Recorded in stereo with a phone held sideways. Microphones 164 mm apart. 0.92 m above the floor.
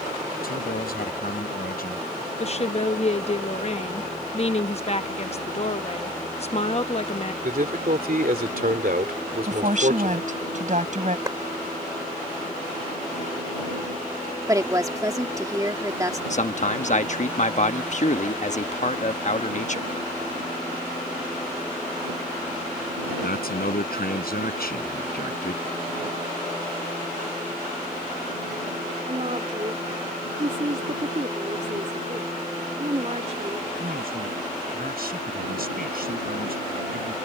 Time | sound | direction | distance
0.4 | a man speaking | 80° left | ?
2.4 | a woman speaking | 45° left (ahead or behind) | ?
7.4 | a man speaking | 70° right (ahead or behind) | ?
9.5 | a woman speaking | 55° right (ahead or behind) | ?
11.3 | a clap | 25° right (ahead or behind) | ?
14.5 | a woman speaking | 25° right (ahead or behind) | ?
16.3 | a man speaking | 50° left (ahead or behind) | ?
23.1 | a man speaking | 75° left (ahead or behind) | ?
29.1 | a woman speaking | 50° right (ahead or behind) | ?
33.8 | a man speaking | 80° right | ?